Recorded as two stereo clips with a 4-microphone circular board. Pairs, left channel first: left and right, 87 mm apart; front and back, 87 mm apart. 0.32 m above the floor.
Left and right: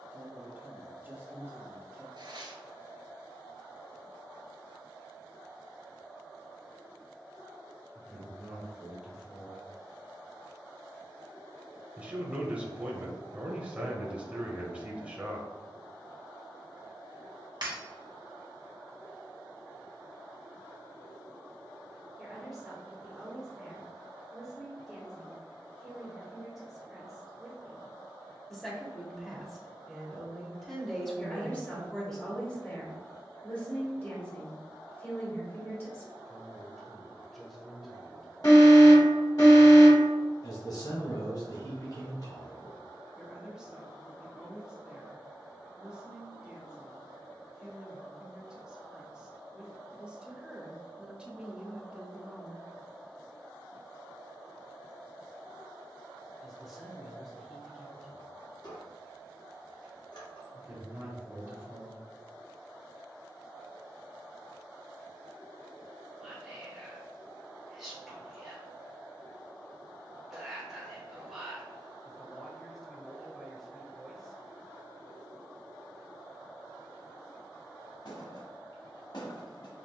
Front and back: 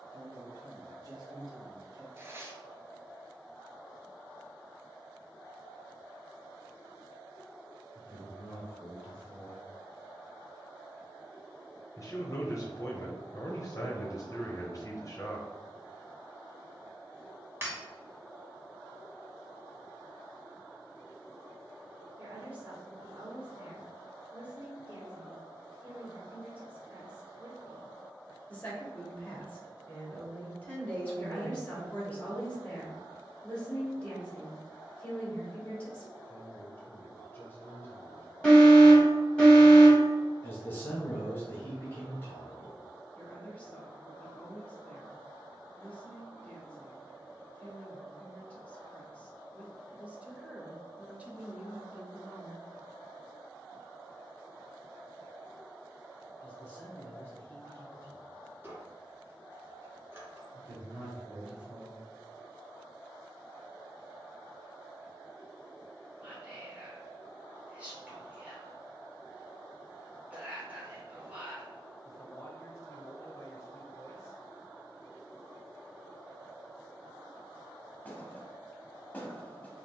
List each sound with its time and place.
0.1 s a man speaking: 155° right, 1.7 m
2.2 s tearing paper: 120° right, 0.8 m
8.0 s a man speaking: 160° right, 1.1 m
12.0 s a man speaking: 25° right, 1.0 m
17.6 s breaking glass: 120° right, 1.5 m
22.2 s a woman speaking: 175° right, 1.5 m
28.5 s a woman speaking: 15° left, 1.0 m
31.2 s a woman speaking: 55° left, 1.6 m
36.2 s a man speaking: 5° left, 1.1 m
38.4 s an alarm: 75° left, 1.9 m
40.4 s a man speaking: 60° left, 1.9 m
43.1 s a woman speaking: 25° right, 0.8 m
49.9 s a woman speaking: 150° right, 0.9 m
56.4 s a man speaking: 10° left, 0.8 m
58.6 s a squeak: 115° left, 1.8 m
60.5 s a man speaking: 110° right, 1.5 m
66.2 s whispering: 160° right, 1.3 m
72.0 s a man speaking: 5° left, 1.1 m
78.0 s a thud: 65° left, 0.9 m